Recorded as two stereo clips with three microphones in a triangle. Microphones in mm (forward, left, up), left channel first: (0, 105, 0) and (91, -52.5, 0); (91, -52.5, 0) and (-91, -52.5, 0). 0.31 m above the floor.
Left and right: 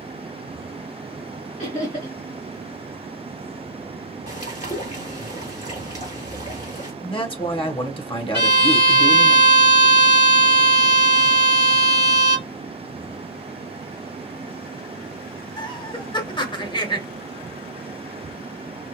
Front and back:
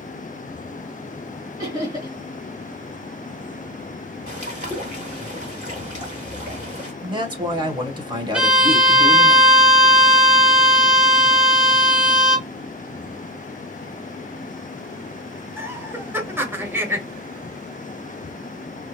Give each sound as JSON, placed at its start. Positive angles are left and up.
{"t": 1.6, "sound": "laughter", "azimuth_deg": 125, "distance_m": 1.4}
{"t": 4.3, "sound": "a bird", "azimuth_deg": 145, "distance_m": 2.5}
{"t": 7.0, "sound": "a man speaking", "azimuth_deg": 145, "distance_m": 1.2}
{"t": 8.3, "sound": "a violin", "azimuth_deg": 95, "distance_m": 1.0}
{"t": 15.6, "sound": "laughter", "azimuth_deg": 120, "distance_m": 0.9}